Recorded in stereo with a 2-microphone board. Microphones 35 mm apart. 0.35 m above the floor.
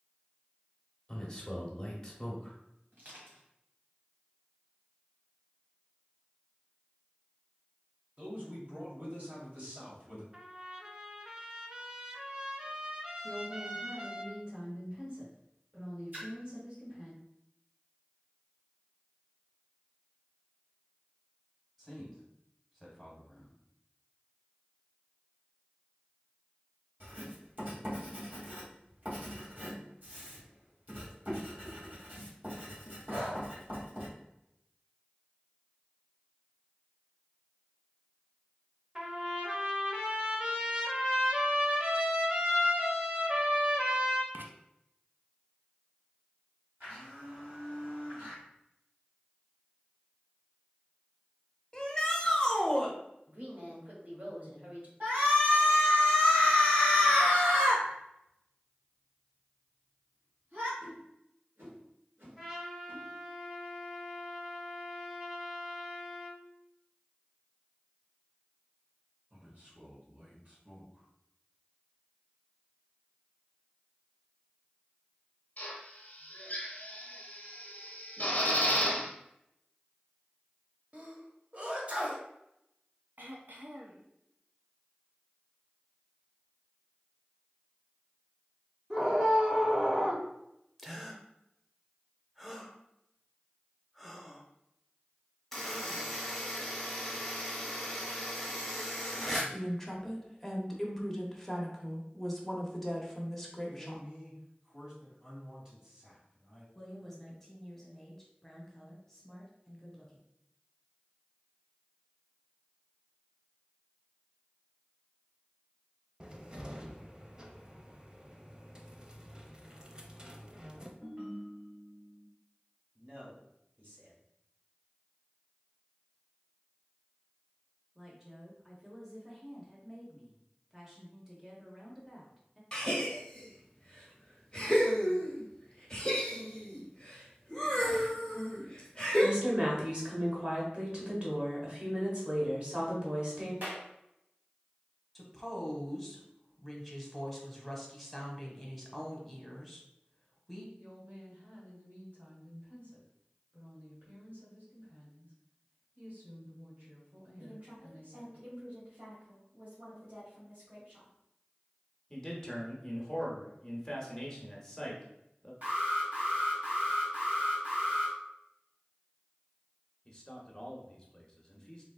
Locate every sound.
1.1 s a man speaking: 20° left (ahead or behind), 1.2 m
2.9 s crushing: 60° right (ahead or behind), 1.8 m
8.2 s a man speaking: 50° right (ahead or behind), 1.8 m
10.3 s a trumpet: 25° right (ahead or behind), 0.6 m
13.2 s a woman speaking: 25° right (ahead or behind), 1.5 m
16.1 s a splash: 60° right (ahead or behind), 2 m
21.8 s a man speaking: 5° right (ahead or behind), 1.9 m
27.0 s writing: 50° right (ahead or behind), 2.5 m
33.1 s breathing: 75° right (ahead or behind), 2 m
39.0 s a trumpet: 25° right (ahead or behind), 0.9 m
44.3 s writing: 70° right (ahead or behind), 0.6 m
46.8 s a blender: 55° right (ahead or behind), 2 m
51.7 s a shout: 20° left (ahead or behind), 1.0 m
53.3 s a woman speaking: 50° right (ahead or behind), 1.4 m
55.0 s a shout: 50° right (ahead or behind), 2.5 m
60.8 s a whoosh: 70° right (ahead or behind), 2.5 m
62.4 s a trumpet: 10° right (ahead or behind), 1.7 m
69.3 s a man speaking: 40° right (ahead or behind), 1.9 m
75.6 s a drill: 50° left (ahead or behind), 1.1 m
80.9 s a sneeze: 40° right (ahead or behind), 1.0 m
83.2 s throat clearing: 65° right (ahead or behind), 0.7 m
88.9 s a scream: 25° right (ahead or behind), 0.9 m
90.8 s a gasp: 5° right (ahead or behind), 0.6 m
95.5 s a buzzer: 5° left (ahead or behind), 1.3 m
99.5 s a woman speaking: 5° left (ahead or behind), 0.9 m
103.7 s a man speaking: 20° right (ahead or behind), 2 m
106.8 s a woman speaking: 10° left (ahead or behind), 1.0 m
116.2 s a cupboard door: 25° right (ahead or behind), 0.6 m
121.0 s a ringtone: 35° right (ahead or behind), 1.3 m
123.0 s a man speaking: 60° right (ahead or behind), 2 m
128.0 s a woman speaking: 10° right (ahead or behind), 0.9 m
132.7 s a gasp: 20° left (ahead or behind), 1.6 m
139.2 s a woman speaking: 40° right (ahead or behind), 1.8 m
143.6 s a clap: 55° right (ahead or behind), 1.8 m
145.2 s a woman speaking: centre (ahead or behind), 1.1 m
150.8 s a woman speaking: 55° right (ahead or behind), 1.7 m
157.4 s a woman speaking: 45° right (ahead or behind), 1.6 m
162.1 s a man speaking: 15° left (ahead or behind), 1.1 m
165.6 s an alarm: 55° right (ahead or behind), 2 m
170.1 s a man speaking: 20° left (ahead or behind), 0.9 m